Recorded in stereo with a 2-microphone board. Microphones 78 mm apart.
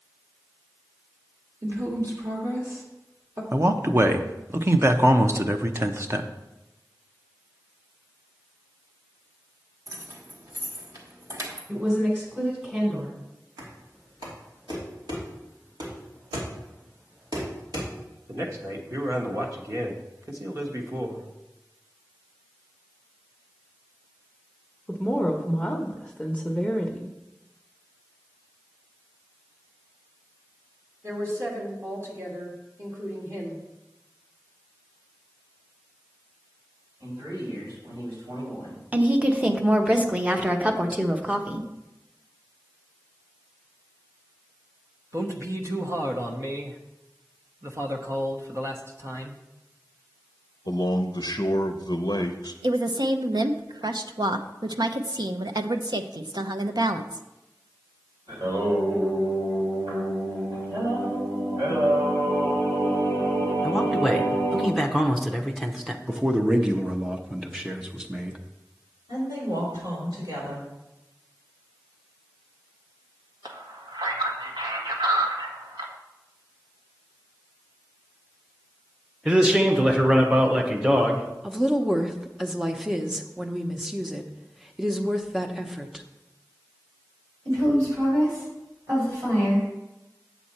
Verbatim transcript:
In Pilgrim's Progress? I walked away, looking back almost at every tenth step. It was an exquisite candor. The next night, we were on the watch again, concealed as before. With more of mildness than severity. There were seven altogether, including him. In three years, when he was twenty-one. And he could think more briskly after a cup or two of coffee. Don't be too hard on me, the father called for the last time. Along the shore of the lakes. It was the same limp, crushed walk which Mike had seen when Edward's safety still hung in the balance. Hello. Hello. Hello. I walked away, looking back almost at every tenth step. Before the regular allotment of shares was made. And they walked home together. It is a shame to let her run about like a dog. Of little worth as life is when we misuse it, it is worth that effort. In Pilgrim's Progress, of the fire.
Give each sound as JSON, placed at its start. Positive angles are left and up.
{"t": 1.6, "sound": "a woman speaking", "side_deg": -40, "distance_m": 2.0}
{"t": 3.5, "sound": "a man speaking", "side_deg": -35, "distance_m": 0.7}
{"t": 9.9, "sound": "keys jangling", "side_deg": -50, "distance_m": 1.5}
{"t": 11.7, "sound": "a woman speaking", "side_deg": -25, "distance_m": 4.0}
{"t": 13.6, "sound": "knocking", "side_deg": -80, "distance_m": 2.5}
{"t": 18.3, "sound": "a man speaking", "side_deg": -45, "distance_m": 1.3}
{"t": 24.9, "sound": "a woman speaking", "side_deg": 10, "distance_m": 0.8}
{"t": 31.0, "sound": "a woman speaking", "side_deg": -40, "distance_m": 2.5}
{"t": 37.0, "sound": "a man speaking", "side_deg": -80, "distance_m": 5.0}
{"t": 38.9, "sound": "a woman speaking", "side_deg": -20, "distance_m": 0.8}
{"t": 45.1, "sound": "a man speaking", "side_deg": -45, "distance_m": 0.9}
{"t": 50.7, "sound": "a man speaking", "side_deg": 65, "distance_m": 0.5}
{"t": 52.6, "sound": "a woman speaking", "side_deg": -70, "distance_m": 0.6}
{"t": 58.3, "sound": "singing", "side_deg": -70, "distance_m": 2.5}
{"t": 63.6, "sound": "a man speaking", "side_deg": -5, "distance_m": 0.7}
{"t": 66.1, "sound": "a man speaking", "side_deg": -15, "distance_m": 0.7}
{"t": 69.1, "sound": "a woman speaking", "side_deg": -70, "distance_m": 4.0}
{"t": 73.5, "sound": "a man speaking", "side_deg": -80, "distance_m": 1.7}
{"t": 79.2, "sound": "a man speaking", "side_deg": -15, "distance_m": 1.0}
{"t": 81.4, "sound": "a woman speaking", "side_deg": -10, "distance_m": 0.8}
{"t": 87.5, "sound": "a woman speaking", "side_deg": -55, "distance_m": 4.5}